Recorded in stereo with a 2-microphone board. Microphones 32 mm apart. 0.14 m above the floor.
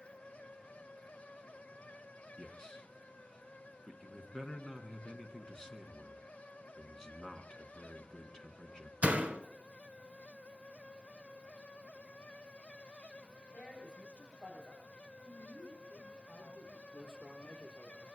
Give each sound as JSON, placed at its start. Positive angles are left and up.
{"t": 2.4, "sound": "a man speaking", "side_deg": 20, "distance_m": 1.5}
{"t": 9.0, "sound": "a door slam", "side_deg": -45, "distance_m": 1.4}
{"t": 13.5, "sound": "a woman speaking", "side_deg": 65, "distance_m": 6.5}
{"t": 15.2, "sound": "a woman speaking", "side_deg": 60, "distance_m": 4.0}
{"t": 16.9, "sound": "a man speaking", "side_deg": 15, "distance_m": 4.5}